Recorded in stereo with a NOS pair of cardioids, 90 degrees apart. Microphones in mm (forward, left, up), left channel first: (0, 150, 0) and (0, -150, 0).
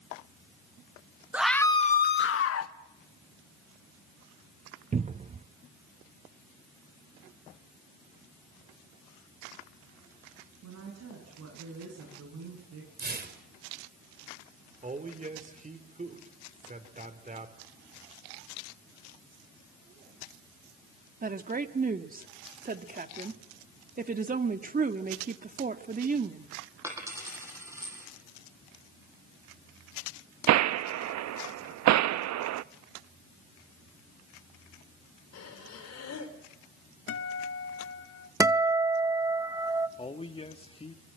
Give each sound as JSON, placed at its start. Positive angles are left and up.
{"t": 1.3, "sound": "a scream", "azimuth_deg": -5, "distance_m": 1.3}
{"t": 4.9, "sound": "a cupboard door", "azimuth_deg": -25, "distance_m": 0.7}
{"t": 10.6, "sound": "a woman speaking", "azimuth_deg": -60, "distance_m": 9.5}
{"t": 13.0, "sound": "tearing paper", "azimuth_deg": -30, "distance_m": 4.5}
{"t": 14.8, "sound": "a man speaking", "azimuth_deg": -25, "distance_m": 4.0}
{"t": 21.2, "sound": "a woman speaking", "azimuth_deg": -30, "distance_m": 2.0}
{"t": 26.8, "sound": "a dropped coin", "azimuth_deg": -10, "distance_m": 7.0}
{"t": 30.5, "sound": "a gunshot", "azimuth_deg": -65, "distance_m": 0.6}
{"t": 35.3, "sound": "breathing", "azimuth_deg": 55, "distance_m": 4.5}
{"t": 37.1, "sound": "a guitar", "azimuth_deg": 45, "distance_m": 1.8}
{"t": 38.4, "sound": "a guitar", "azimuth_deg": -10, "distance_m": 1.3}
{"t": 40.0, "sound": "a man speaking", "azimuth_deg": 20, "distance_m": 2.5}